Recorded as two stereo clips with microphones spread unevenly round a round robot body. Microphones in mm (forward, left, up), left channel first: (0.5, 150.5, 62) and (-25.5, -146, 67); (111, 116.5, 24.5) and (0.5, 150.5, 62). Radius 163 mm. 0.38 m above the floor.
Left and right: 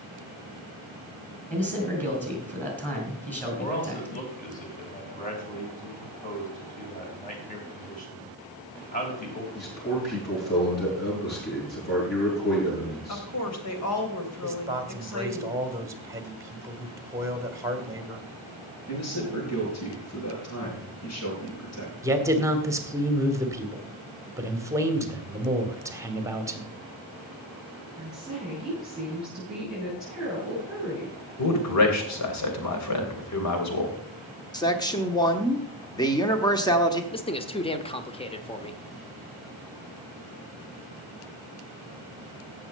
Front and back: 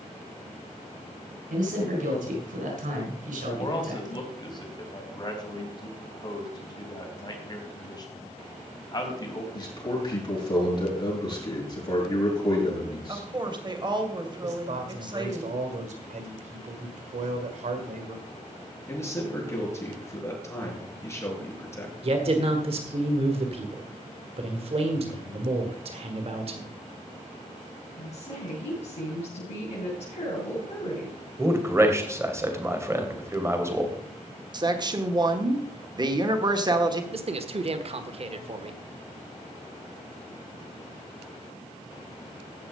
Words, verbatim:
Innocent or guilty, for that time he shall be protected. Or else it looked as if it like gradually was proposed to that night-hearing condition. How did the old These poor people fell into ambuscades of our Iroquois enemies. Of course, they all were thrilled and excited. All those petty people who toiled at hard labor. Innocent or guilty, for that time he shall be protected. Yet did not this plea move the people, but inflamed them the more to hang about him. I say, he seems to be in a terrible hurry. Good gracious, I said to my friend, with whom I was walking. Section one, the universality... This thing is too damn complicated for me.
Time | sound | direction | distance
1.5 | a man speaking | 170° left | 4 m
3.6 | a man speaking | 20° left | 3.5 m
9.5 | a man speaking | 25° left | 8 m
13.1 | a woman speaking | 105° left | 2.5 m
14.4 | a man speaking | 175° right | 1.7 m
18.9 | a man speaking | 45° left | 6 m
22.0 | a man speaking | 170° right | 1.7 m
28.0 | a woman speaking | 5° right | 6.5 m
31.4 | a man speaking | 85° left | 2.5 m
34.5 | a man speaking | 130° left | 1.3 m
37.1 | a man speaking | 145° left | 1.2 m